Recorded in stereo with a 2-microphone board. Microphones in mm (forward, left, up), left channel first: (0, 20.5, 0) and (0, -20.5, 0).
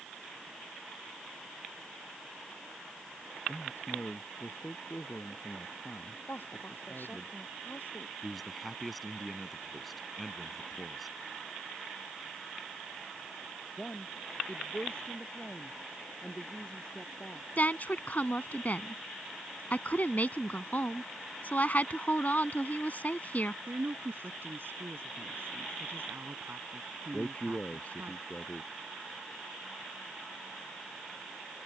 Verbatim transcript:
He was the happiest Indian at the post, and one of the poorest. Then it burst into flames, and the weasel stepped back. Stench would come after them. I couldn't make him go home, so I had to hold on till he was safe here. There are no conflicting schools of medicine, such as allopathic, right you are, City Brothers.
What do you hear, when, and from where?
3.5 s a man speaking: 65° left (ahead or behind); by 7.3 s 60° left (ahead or behind)
6.3 s a woman speaking: 55° left (ahead or behind)
8.2 s a man speaking: centre (ahead or behind)
13.8 s a woman speaking: 25° left (ahead or behind)
17.6 s a woman speaking: 45° left (ahead or behind)
23.7 s a woman speaking: 65° right (ahead or behind)
27.1 s a man speaking: 40° left (ahead or behind)